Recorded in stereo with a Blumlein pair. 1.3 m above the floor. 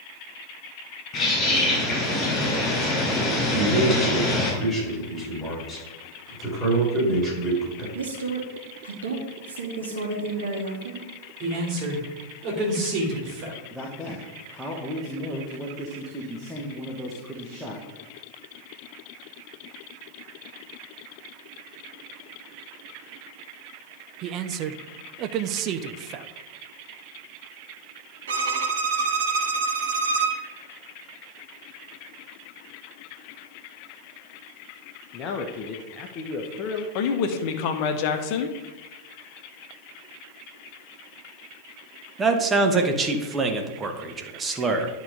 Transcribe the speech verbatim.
I appreciate these remarks. If the Colonel could naturally protect this story, I don't sing this sort of thing very often. He answered, a conceited fellow. Not that. How always know to what distance we can send one of those pretty shots. He answered, a conceited fellow. Now repeat it after you have thoroughly... Are you with me, Comrade Jackson? That sounds like a cheap fling at the poor creature, a slur.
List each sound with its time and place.
1.1 s a bird: 25° left, 4.5 m
3.5 s a man speaking: 5° left, 4.5 m
8.0 s a woman speaking: 65° right, 2 m
11.4 s a man speaking: 35° right, 3 m
13.7 s a man speaking: straight ahead, 1.4 m
24.2 s a man speaking: 35° right, 0.6 m
28.3 s a violin: 60° right, 1.3 m
35.1 s a man speaking: 35° left, 0.9 m
37.0 s a woman speaking: 45° left, 1.0 m
42.2 s a man speaking: 20° right, 1.1 m